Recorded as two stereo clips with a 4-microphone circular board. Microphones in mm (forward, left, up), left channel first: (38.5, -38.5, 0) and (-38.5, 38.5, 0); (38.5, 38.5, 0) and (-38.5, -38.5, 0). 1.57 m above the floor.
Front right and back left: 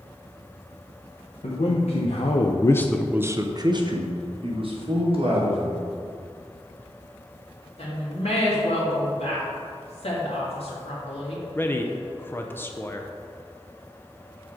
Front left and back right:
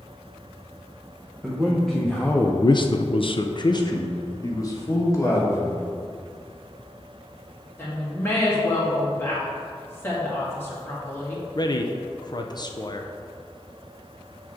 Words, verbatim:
And when King Howell wist that it was Sir Tristram, he was full glad of it. Then we may as well go back, said the officer grumpily. Ready, cried the squire.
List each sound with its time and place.
1.4 s a man speaking: 50° right, 1.2 m; by 5.8 s 105° left, 2.5 m
7.8 s a woman speaking: 25° right, 2.5 m
11.6 s a man speaking: 20° left, 0.6 m